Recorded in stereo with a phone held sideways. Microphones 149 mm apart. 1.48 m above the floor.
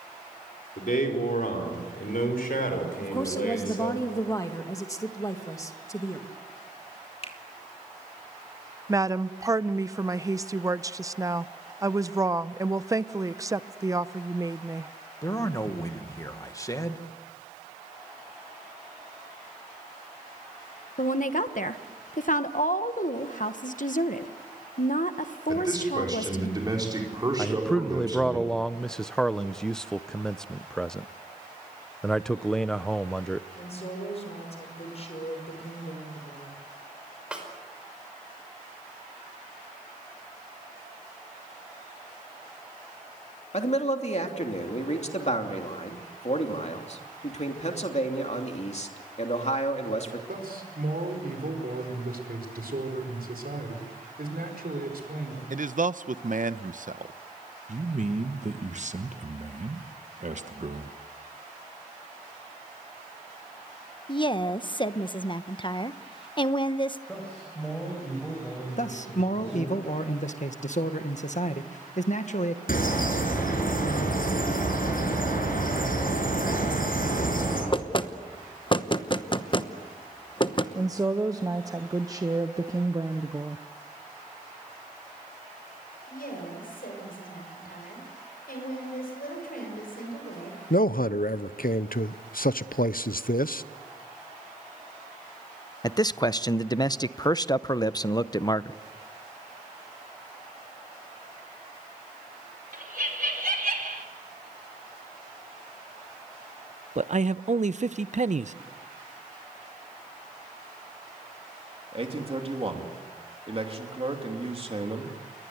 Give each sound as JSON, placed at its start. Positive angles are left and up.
{"t": 0.8, "sound": "a man speaking", "side_deg": 70, "distance_m": 4.5}
{"t": 3.0, "sound": "a woman speaking", "side_deg": 20, "distance_m": 2.5}
{"t": 7.2, "sound": "a finger snap", "side_deg": 45, "distance_m": 2.5}
{"t": 8.9, "sound": "a woman speaking", "side_deg": -20, "distance_m": 0.6}
{"t": 15.2, "sound": "a man speaking", "side_deg": 20, "distance_m": 1.6}
{"t": 21.0, "sound": "a woman speaking", "side_deg": 60, "distance_m": 1.2}
{"t": 25.5, "sound": "a man speaking", "side_deg": -25, "distance_m": 5.0}
{"t": 27.4, "sound": "a man speaking", "side_deg": 5, "distance_m": 0.5}
{"t": 33.6, "sound": "a woman speaking", "side_deg": 45, "distance_m": 6.0}
{"t": 37.3, "sound": "a snare drum", "side_deg": -5, "distance_m": 5.0}
{"t": 43.5, "sound": "a man speaking", "side_deg": 50, "distance_m": 2.5}
{"t": 50.3, "sound": "a man speaking", "side_deg": -90, "distance_m": 5.0}
{"t": 55.5, "sound": "a man speaking", "side_deg": -60, "distance_m": 0.8}
{"t": 57.7, "sound": "a man speaking", "side_deg": -55, "distance_m": 1.2}
{"t": 64.1, "sound": "a woman speaking", "side_deg": 35, "distance_m": 0.8}
{"t": 67.1, "sound": "a man speaking", "side_deg": 10, "distance_m": 6.5}
{"t": 68.8, "sound": "a man speaking", "side_deg": 55, "distance_m": 1.6}
{"t": 72.7, "sound": "a bird", "side_deg": 70, "distance_m": 6.0}
{"t": 77.7, "sound": "knocking", "side_deg": 35, "distance_m": 0.9}
{"t": 80.8, "sound": "a woman speaking", "side_deg": -25, "distance_m": 0.9}
{"t": 86.1, "sound": "a woman speaking", "side_deg": 80, "distance_m": 6.0}
{"t": 90.7, "sound": "a man speaking", "side_deg": 75, "distance_m": 0.7}
{"t": 95.8, "sound": "a man speaking", "side_deg": 25, "distance_m": 0.6}
{"t": 102.7, "sound": "laughter", "side_deg": -75, "distance_m": 4.5}
{"t": 107.0, "sound": "a man speaking", "side_deg": -55, "distance_m": 0.6}
{"t": 111.9, "sound": "a man speaking", "side_deg": -40, "distance_m": 3.5}